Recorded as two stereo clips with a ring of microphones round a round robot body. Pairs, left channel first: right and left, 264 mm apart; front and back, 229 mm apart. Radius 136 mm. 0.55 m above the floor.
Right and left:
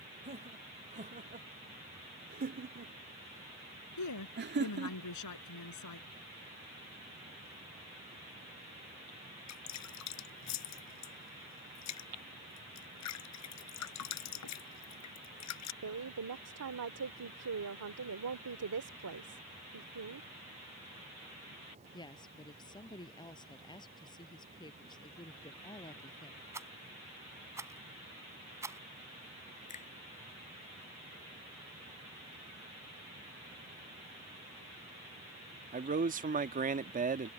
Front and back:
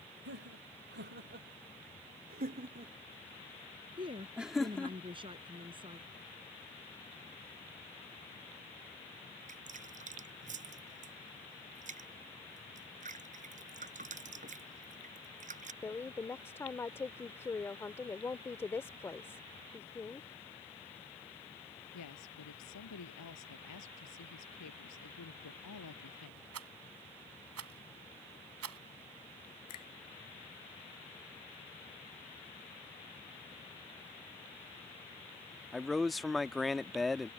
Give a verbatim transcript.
Here, when an angry shark came in sight. Billy, the next time I take you curio hunting, it won't be to this place. Mm-hmm. Yes, but if somebody else had asked to see his papers, it would have been all up with him. I rose from my granite bed and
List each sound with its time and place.
0.2 s laughter: 155° left; by 5.0 s 75° left
4.0 s a woman speaking: 110° right
9.5 s dripping: 115° right
15.8 s a woman speaking: 80° left
21.9 s a woman speaking: 15° right
26.5 s a rattle: 170° left
29.7 s a finger snap: 30° right
35.7 s a man speaking: 90° left